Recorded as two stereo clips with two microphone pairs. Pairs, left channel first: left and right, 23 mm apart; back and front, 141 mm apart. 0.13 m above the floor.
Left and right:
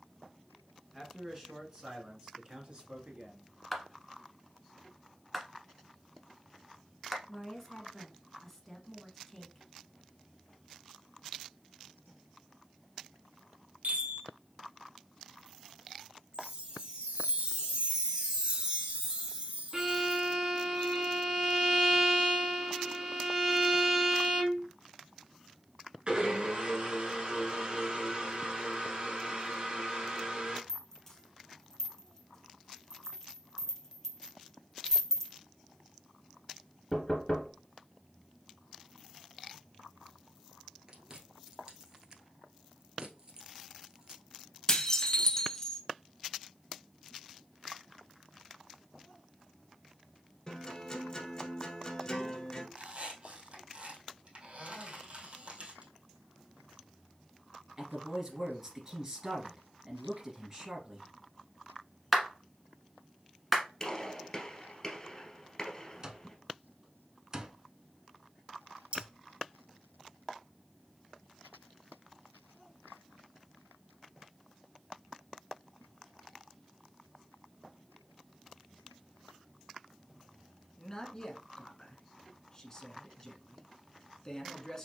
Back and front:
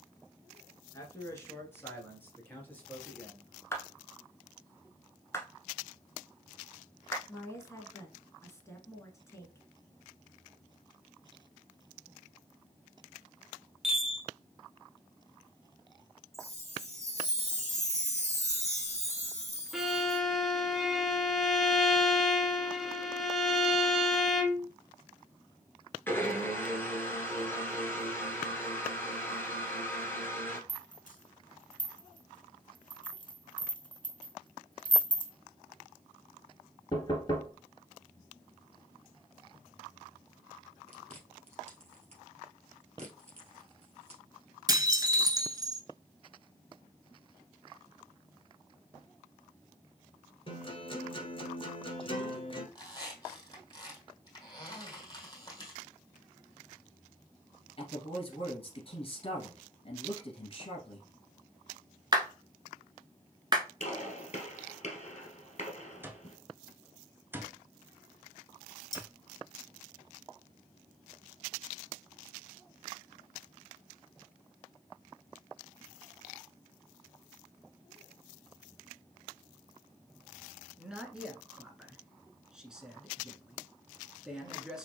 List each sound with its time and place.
0.9 s a man speaking: 150° right, 1.6 m; by 3.5 s 105° right, 2 m
3.7 s a clap: 170° right, 0.9 m
7.3 s a woman speaking: straight behind, 1.4 m
13.8 s a chime: 90° right, 2.0 m
16.3 s a chime: 65° right, 2.5 m
19.7 s a violin: 90° right, 0.9 m
26.1 s a blender: 115° right, 1.4 m
30.7 s a rattle: 165° left, 0.9 m
36.9 s knocking: 140° left, 1.8 m
40.9 s chewing: 35° right, 1.5 m
44.7 s dishes clattering: 40° left, 0.8 m
50.5 s a guitar: 145° left, 1.4 m
52.8 s a squeak: 120° right, 1.8 m
57.8 s a man speaking: 150° right, 2.0 m
62.1 s a clap: 5° right, 1.2 m
63.8 s a gunshot: 155° left, 1.9 m
66.0 s an alarm clock: 65° right, 0.6 m
68.9 s cutlery clinking: 120° right, 1.8 m
80.8 s a man speaking: 80° left, 1.1 m